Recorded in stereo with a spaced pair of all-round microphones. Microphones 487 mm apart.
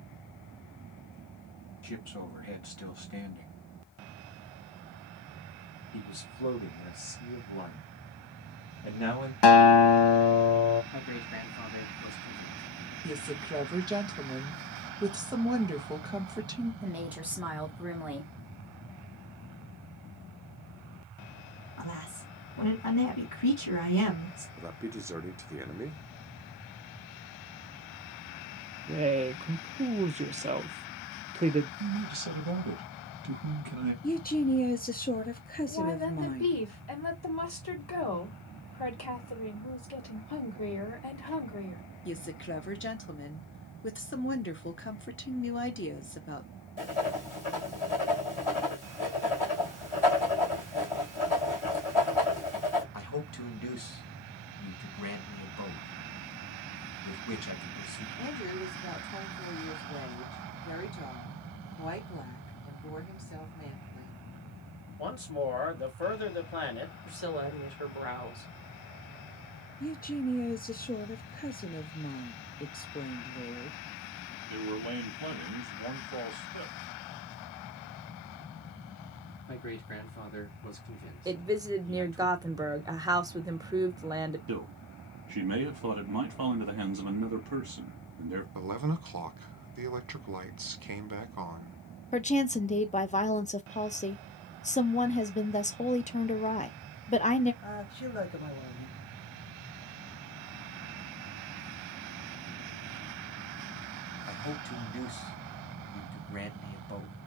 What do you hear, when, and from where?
1.8 s a man speaking: 85° left, 1.7 m
5.9 s a man speaking: 75° left (ahead or behind), 1.4 m
9.4 s a guitar: 55° left (ahead or behind), 0.5 m
10.9 s a man speaking: 55° left (ahead or behind), 1.2 m
13.0 s a woman speaking: 10° right (ahead or behind), 1.1 m
16.8 s a woman speaking: 5° right (ahead or behind), 2.0 m
21.8 s a woman speaking: 75° left (ahead or behind), 2.5 m
24.6 s a man speaking: 5° right (ahead or behind), 0.6 m
28.9 s a woman speaking: 15° right (ahead or behind), 0.5 m
31.8 s a man speaking: 75° right (ahead or behind), 1.5 m
34.0 s a woman speaking: 20° left (ahead or behind), 0.8 m
35.7 s a woman speaking: 50° left (ahead or behind), 2 m
42.0 s a woman speaking: 25° left (ahead or behind), 0.9 m
46.8 s writing: 75° left (ahead or behind), 2.5 m
52.9 s a man speaking: 40° left (ahead or behind), 1.5 m
58.2 s a woman speaking: 65° left (ahead or behind), 2.5 m
65.0 s a man speaking: 65° left (ahead or behind), 1.6 m
67.0 s a woman speaking: 65° left (ahead or behind), 1.7 m
69.8 s a woman speaking: 20° left (ahead or behind), 0.7 m
74.5 s a man speaking: 65° right (ahead or behind), 1.5 m
79.5 s a man speaking: 75° left (ahead or behind), 2.5 m
81.2 s a woman speaking: 10° right (ahead or behind), 0.7 m
84.5 s a man speaking: 45° right (ahead or behind), 0.9 m
88.5 s a man speaking: 45° right (ahead or behind), 0.7 m
92.1 s a woman speaking: 15° left (ahead or behind), 0.6 m
97.6 s a man speaking: 65° left (ahead or behind), 1.4 m
104.3 s a man speaking: 25° left (ahead or behind), 1.5 m